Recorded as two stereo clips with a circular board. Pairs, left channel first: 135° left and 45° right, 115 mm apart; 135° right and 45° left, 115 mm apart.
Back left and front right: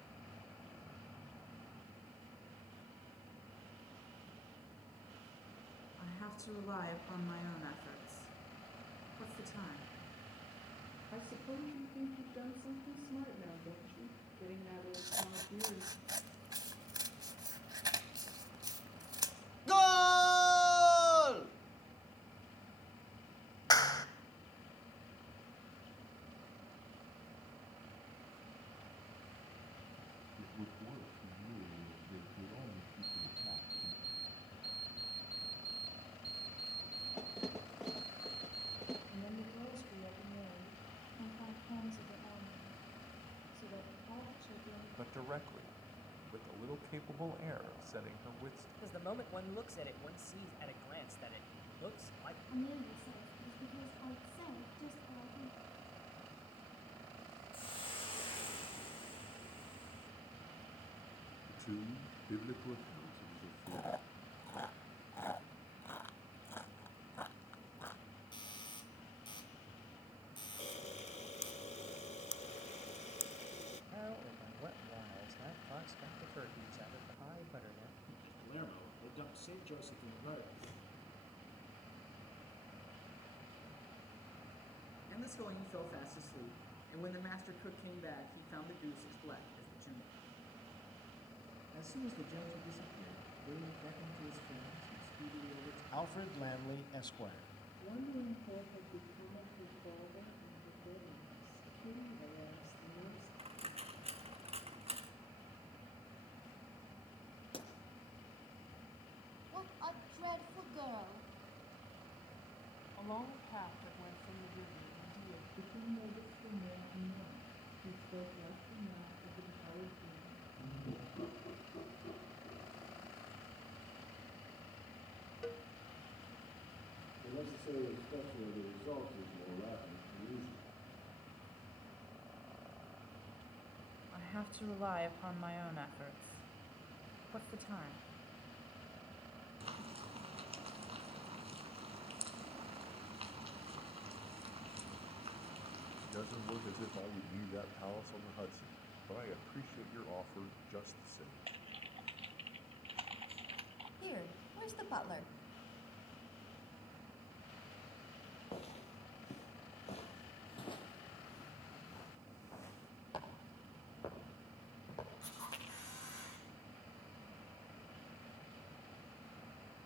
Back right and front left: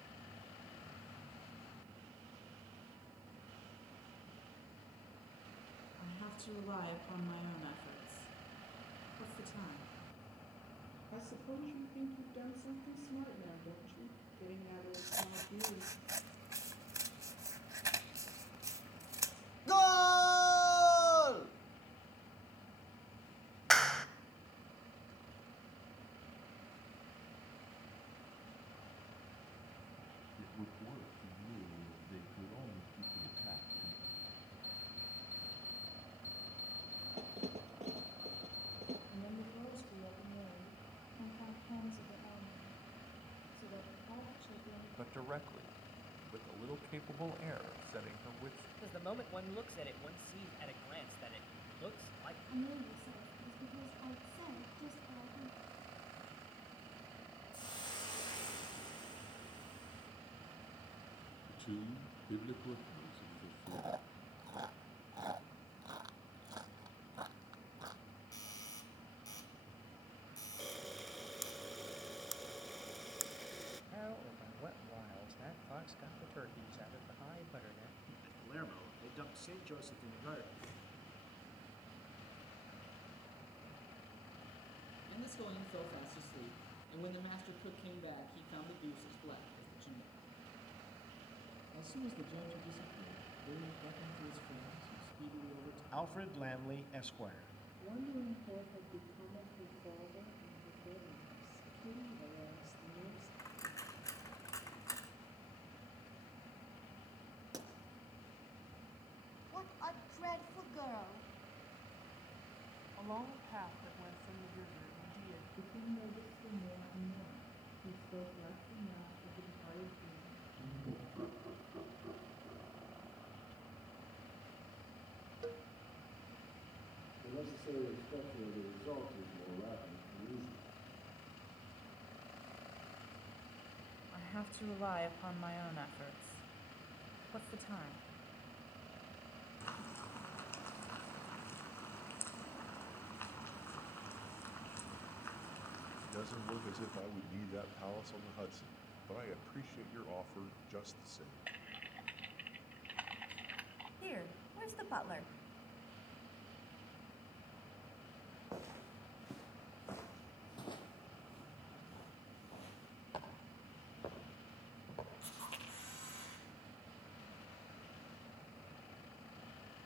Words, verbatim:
I have to rely upon my own efforts. What's the time? I suppose you think you've done something smart now, don't you? Getting that old smart news. Goal! It would work if they could only keep the attack. And then the girls grew up and married and found homes of their own, so that all the children... But directly, with a little capable air of setting her wits... Because the moment one looks at it, one sees at a glance that it looks like... Amelia says it is because I said just what I think. Two biblical accounts of the flood. How in my wet wilds that fox got the turkeys out of the high butternut? Palermo, they dumped Saint Joseph in the garden. And the scullion fell fast asleep, and when the master cook came back, he found the goose as black as the chimney. As soon as the judge had disappeared, William beckoned to his friends who speedily overtook Alfred Lanley, Esquire. Wondering what had become of her father and her brothers, pity the last news. What a dreadful girl! Along a path that went from the river, Medea quickly noticed the man and man who spoke less and less of the departed king. The necessary expression of the result is more rapid than usual. I have to rely upon my own efforts. What's the time? Doesn't look as if I would need that palace on the Hudson, but I appreciate your offer just the same. Here, where's the butler?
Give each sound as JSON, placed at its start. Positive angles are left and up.
{"t": 6.0, "sound": "a woman speaking", "azimuth_deg": -165, "distance_m": 4.0}
{"t": 11.1, "sound": "a woman speaking", "azimuth_deg": -120, "distance_m": 6.5}
{"t": 14.9, "sound": "scissors", "azimuth_deg": -5, "distance_m": 1.0}
{"t": 19.7, "sound": "a shout", "azimuth_deg": -140, "distance_m": 1.1}
{"t": 23.7, "sound": "a clap", "azimuth_deg": 140, "distance_m": 1.3}
{"t": 30.4, "sound": "a man speaking", "azimuth_deg": -70, "distance_m": 1.4}
{"t": 33.0, "sound": "an alarm clock", "azimuth_deg": 40, "distance_m": 2.0}
{"t": 39.1, "sound": "a woman speaking", "azimuth_deg": -170, "distance_m": 8.5}
{"t": 45.0, "sound": "a man speaking", "azimuth_deg": -15, "distance_m": 1.1}
{"t": 48.8, "sound": "a man speaking", "azimuth_deg": 160, "distance_m": 1.0}
{"t": 52.5, "sound": "a woman speaking", "azimuth_deg": 90, "distance_m": 3.0}
{"t": 57.5, "sound": "a hiss", "azimuth_deg": 175, "distance_m": 3.0}
{"t": 61.5, "sound": "a man speaking", "azimuth_deg": -165, "distance_m": 2.0}
{"t": 63.7, "sound": "chewing", "azimuth_deg": 75, "distance_m": 0.6}
{"t": 68.3, "sound": "a doorbell", "azimuth_deg": 175, "distance_m": 3.0}
{"t": 70.6, "sound": "a camera shutter", "azimuth_deg": 135, "distance_m": 0.6}
{"t": 73.9, "sound": "a man speaking", "azimuth_deg": -25, "distance_m": 1.0}
{"t": 78.2, "sound": "a man speaking", "azimuth_deg": 140, "distance_m": 3.0}
{"t": 80.5, "sound": "tearing paper", "azimuth_deg": -60, "distance_m": 9.0}
{"t": 85.1, "sound": "a man speaking", "azimuth_deg": -160, "distance_m": 3.5}
{"t": 91.7, "sound": "a man speaking", "azimuth_deg": 15, "distance_m": 2.5}
{"t": 95.9, "sound": "a man speaking", "azimuth_deg": 150, "distance_m": 1.5}
{"t": 97.8, "sound": "a woman speaking", "azimuth_deg": 140, "distance_m": 6.0}
{"t": 103.4, "sound": "a dropped coin", "azimuth_deg": -75, "distance_m": 1.1}
{"t": 107.5, "sound": "a pop", "azimuth_deg": 100, "distance_m": 3.5}
{"t": 109.5, "sound": "a woman speaking", "azimuth_deg": -75, "distance_m": 2.0}
{"t": 113.0, "sound": "a woman speaking", "azimuth_deg": 105, "distance_m": 1.2}
{"t": 115.6, "sound": "a woman speaking", "azimuth_deg": -80, "distance_m": 4.0}
{"t": 120.6, "sound": "laughter", "azimuth_deg": 110, "distance_m": 3.5}
{"t": 125.4, "sound": "a cowbell", "azimuth_deg": 50, "distance_m": 0.7}
{"t": 127.2, "sound": "a man speaking", "azimuth_deg": 170, "distance_m": 8.5}
{"t": 134.1, "sound": "a woman speaking", "azimuth_deg": -95, "distance_m": 1.1}
{"t": 139.6, "sound": "frying", "azimuth_deg": -65, "distance_m": 1.6}
{"t": 146.0, "sound": "a man speaking", "azimuth_deg": 135, "distance_m": 1.1}
{"t": 151.5, "sound": "typing on a keyboard", "azimuth_deg": -30, "distance_m": 0.6}
{"t": 154.0, "sound": "a woman speaking", "azimuth_deg": 160, "distance_m": 1.7}
{"t": 158.5, "sound": "footsteps", "azimuth_deg": 105, "distance_m": 2.5}
{"t": 163.1, "sound": "footsteps", "azimuth_deg": 180, "distance_m": 8.0}
{"t": 165.2, "sound": "a camera shutter", "azimuth_deg": -170, "distance_m": 8.5}